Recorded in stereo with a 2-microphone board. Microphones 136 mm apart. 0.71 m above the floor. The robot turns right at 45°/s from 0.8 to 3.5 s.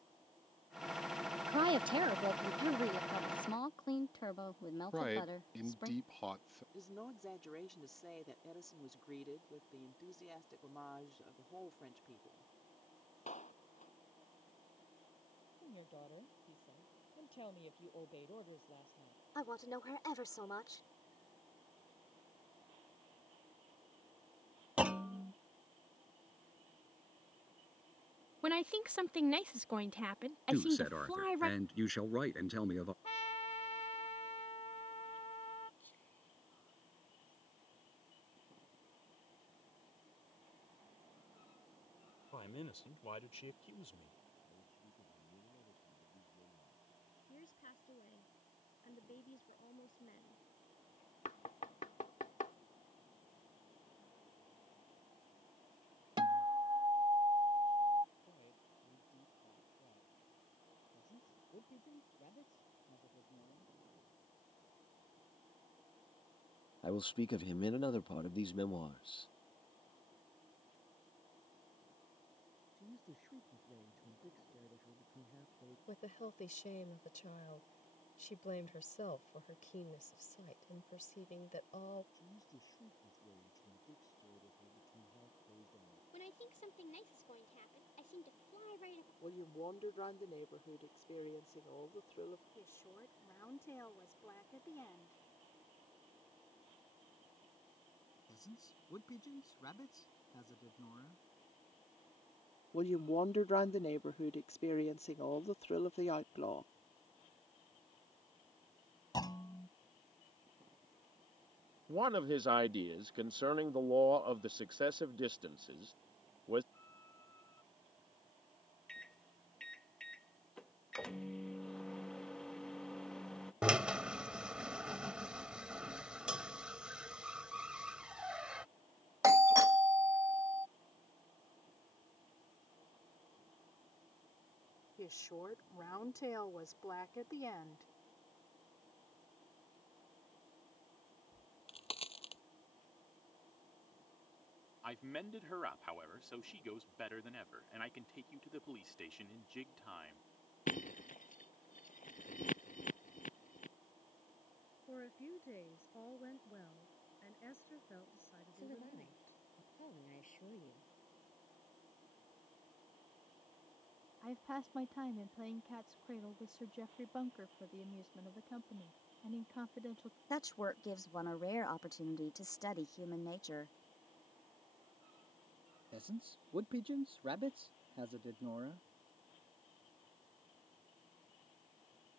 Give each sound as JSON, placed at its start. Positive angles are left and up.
{"t": 1.4, "sound": "a woman speaking", "azimuth_deg": -110}
{"t": 3.1, "sound": "a woman speaking", "side_deg": 45}
{"t": 4.9, "sound": "a man speaking", "side_deg": 0}
{"t": 6.7, "sound": "a woman speaking", "side_deg": 0}
{"t": 13.3, "sound": "a clap", "side_deg": 70}
{"t": 15.6, "sound": "a woman speaking", "side_deg": 45}
{"t": 19.4, "sound": "a woman speaking", "side_deg": 30}
{"t": 24.8, "sound": "a clunk", "side_deg": -10}
{"t": 28.4, "sound": "a woman speaking", "side_deg": -10}
{"t": 30.5, "sound": "a man speaking", "side_deg": 0}
{"t": 33.0, "sound": "a trumpet", "side_deg": 55}
{"t": 35.8, "sound": "whispering", "side_deg": 15}
{"t": 42.3, "sound": "a man speaking", "side_deg": 50}
{"t": 44.5, "sound": "a man speaking", "side_deg": 75}
{"t": 47.3, "sound": "a woman speaking", "side_deg": 80}
{"t": 51.2, "sound": "knocking", "side_deg": 75}
{"t": 56.2, "sound": "a guitar", "side_deg": -35}
{"t": 58.3, "sound": "a man speaking", "side_deg": 50}
{"t": 60.9, "sound": "a man speaking", "side_deg": 75}
{"t": 66.8, "sound": "a man speaking", "side_deg": 40}
{"t": 72.8, "sound": "a man speaking", "side_deg": 0}
{"t": 75.9, "sound": "a woman speaking", "side_deg": 80}
{"t": 82.1, "sound": "a man speaking", "side_deg": 25}
{"t": 86.1, "sound": "a woman speaking", "side_deg": 65}
{"t": 89.2, "sound": "a woman speaking", "side_deg": 50}
{"t": 92.5, "sound": "a woman speaking", "side_deg": 20}
{"t": 98.3, "sound": "a man speaking", "side_deg": 30}
{"t": 102.7, "sound": "a woman speaking", "side_deg": 55}
{"t": 109.1, "sound": "a clunk", "side_deg": 30}
{"t": 111.9, "sound": "a man speaking", "side_deg": -40}
{"t": 116.7, "sound": "a violin", "side_deg": 20}
{"t": 118.9, "sound": "a microwave", "side_deg": 5}
{"t": 123.6, "sound": "a drill", "side_deg": -5}
{"t": 129.2, "sound": "a doorbell", "side_deg": -25}
{"t": 135.0, "sound": "a woman speaking", "side_deg": 25}
{"t": 141.3, "sound": "a crack", "side_deg": 50}
{"t": 144.8, "sound": "a man speaking", "side_deg": -5}
{"t": 150.7, "sound": "breaking glass", "side_deg": 85}
{"t": 154.9, "sound": "a woman speaking", "side_deg": 15}
{"t": 158.5, "sound": "a woman speaking", "side_deg": 80}
{"t": 164.2, "sound": "a woman speaking", "side_deg": -5}
{"t": 170.3, "sound": "a woman speaking", "side_deg": 25}
{"t": 175.9, "sound": "a man speaking", "side_deg": -40}